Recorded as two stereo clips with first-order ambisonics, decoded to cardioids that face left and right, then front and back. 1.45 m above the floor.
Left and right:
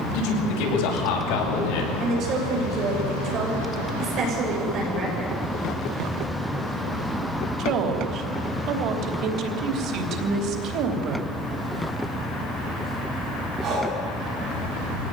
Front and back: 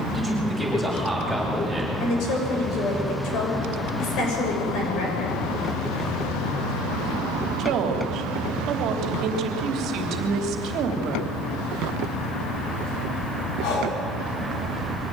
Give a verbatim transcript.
Did you think it was a hobgoblin head? And the children enjoyed the control, especially the Glen record. George, I want to introduce you to Miss Kilburn.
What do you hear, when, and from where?
0.1 s a man speaking: 80° left, 8.5 m; by 1.9 s 85° left, 7.5 m
2.0 s a woman speaking: 40° right, 7.5 m
7.6 s a woman speaking: 135° right, 3 m
13.6 s breathing: 30° right, 8 m